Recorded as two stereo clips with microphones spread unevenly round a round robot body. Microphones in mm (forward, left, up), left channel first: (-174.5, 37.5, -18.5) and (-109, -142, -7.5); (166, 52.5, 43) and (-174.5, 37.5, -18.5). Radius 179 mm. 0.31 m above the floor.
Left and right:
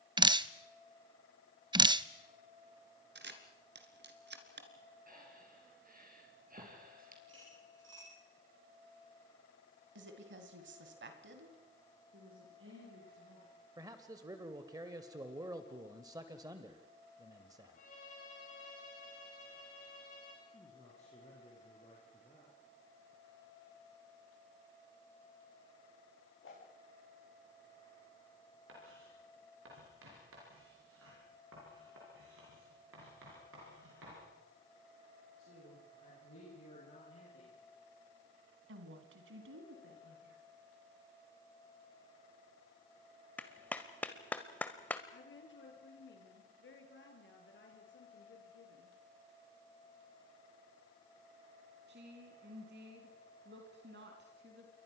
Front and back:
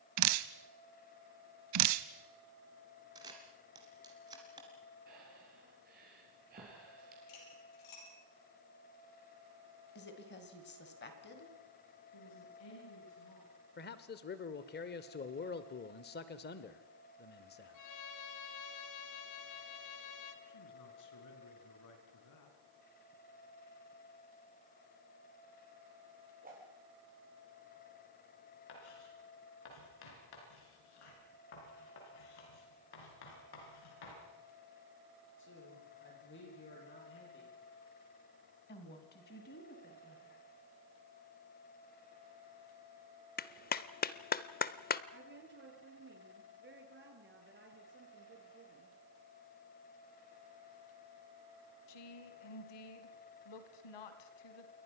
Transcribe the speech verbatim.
Is it because you've suspected? Perhaps this river will carry us to a whirlpool and suck us under, the men said. She's not surrendering her right to that. So, I believe you are not happy. And what did you do with that letter? I ran to our friend Neiman, very glad now that I had something good to give him. She, indeed, looked not to the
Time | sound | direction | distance
0.2 | dripping | 140° right | 0.7 m
3.1 | a camera shutter | 100° right | 2.5 m
5.1 | breathing | 115° right | 5 m
7.3 | cutlery clinking | 10° right | 7 m
9.9 | a woman speaking | 60° right | 2.5 m
12.1 | a woman speaking | 25° right | 4.5 m
13.8 | a man speaking | 25° right | 0.9 m
17.7 | a violin | 40° left | 1.9 m
20.4 | a man speaking | 40° left | 4 m
26.4 | a whoosh | 115° left | 8 m
28.7 | writing | 30° right | 5 m
35.4 | a man speaking | 60° left | 9 m
38.7 | a woman speaking | 65° right | 3 m
43.4 | a clap | 50° left | 0.7 m
45.1 | a woman speaking | 125° left | 5 m
51.9 | a woman speaking | 15° right | 2.5 m